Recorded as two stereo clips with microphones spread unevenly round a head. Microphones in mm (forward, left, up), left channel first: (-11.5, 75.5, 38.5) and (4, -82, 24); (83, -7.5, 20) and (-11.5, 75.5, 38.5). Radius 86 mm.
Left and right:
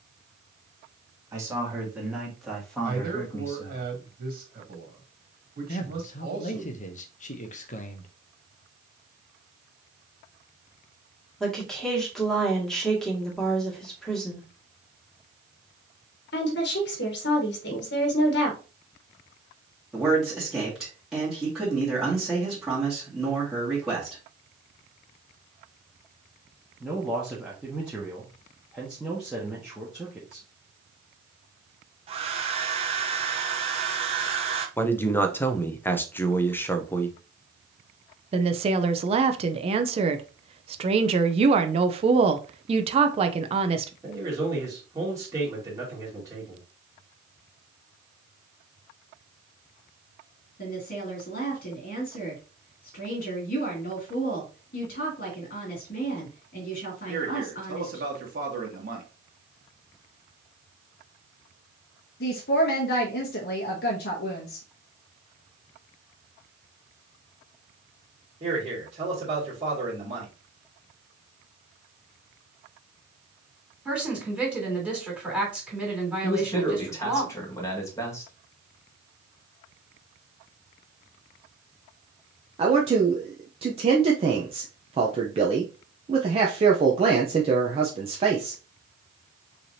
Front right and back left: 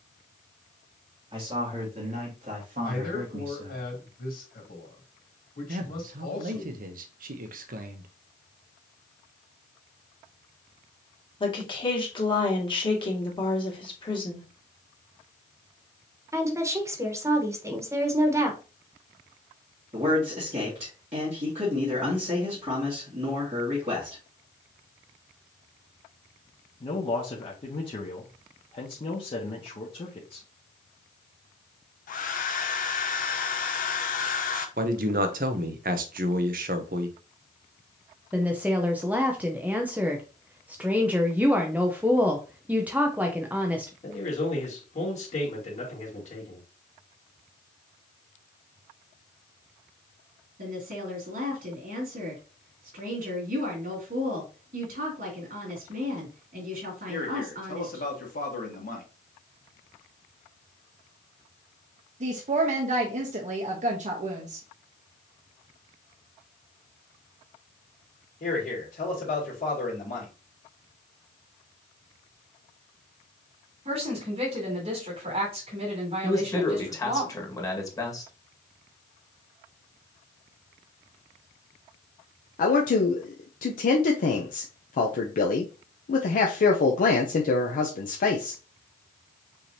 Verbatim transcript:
I saw her the night thy father heard me Therefore so. add this epilogue, which Heavens, must how also... late it is, she exclaimed. Like a caged lion shaking the bars of his prison. And that Shakespeare saw these things there is no doubt. The words escaped, and he could neither unsay his promise nor her request. No loss of active material, hence no sediment short circuits. Why did you not tell me? Asked Julia sharply. Then the sailors laughed and answered, Stranger, you are no fool. You talk like an honest... And there is only his own statement that nothing has been taken. Then the sailors laughed and answered, Stranger, you are no fool. You talk like an honest man, and you shall find here, us here. honest... Tell us about your father and the money. These four men died instantly of gunshot wounds. Here, here. Tell us about your father and the money. Persons convicted in the district for acts committed in violation of district law. He was bitterly taciturn when at his best. I want to to tend to things, faltered Billy, with a half-fearful glance into her husband's face.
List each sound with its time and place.
1.3 s a man speaking: 155° right, 2.5 m; by 3.8 s 165° left, 2 m
2.8 s a man speaking: 50° right, 2.5 m
5.7 s a man speaking: 140° left, 0.8 m
11.4 s a woman speaking: 5° left, 1.9 m
16.3 s a woman speaking: 70° left, 1.2 m
19.9 s a man speaking: 170° right, 2 m
26.8 s a man speaking: straight ahead, 1.2 m
32.1 s a hair dryer: 30° right, 0.8 m
34.8 s a man speaking: 175° left, 0.7 m
38.3 s a woman speaking: 140° right, 0.6 m
44.0 s a man speaking: 10° right, 2 m
50.6 s a woman speaking: 130° left, 2.5 m
57.1 s a man speaking: 50° right, 1.8 m
62.2 s a woman speaking: 115° left, 0.9 m
68.4 s a man speaking: 35° right, 2.5 m
73.8 s a woman speaking: 165° right, 3 m
76.2 s a man speaking: 25° left, 1.7 m
82.6 s a man speaking: 25° right, 0.7 m